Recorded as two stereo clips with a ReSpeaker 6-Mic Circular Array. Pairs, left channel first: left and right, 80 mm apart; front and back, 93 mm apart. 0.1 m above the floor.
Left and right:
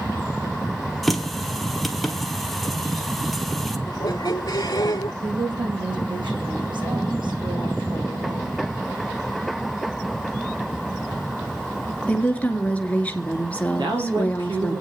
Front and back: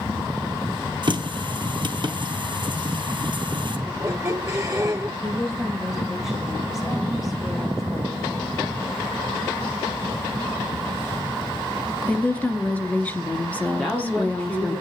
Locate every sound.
1.0 s a running tap: 175° left, 1.4 m
3.9 s a squeak: 125° left, 2.5 m
5.2 s a woman speaking: 90° right, 4.5 m
12.1 s a woman speaking: 45° left, 1.6 m
13.8 s a man speaking: 80° right, 6 m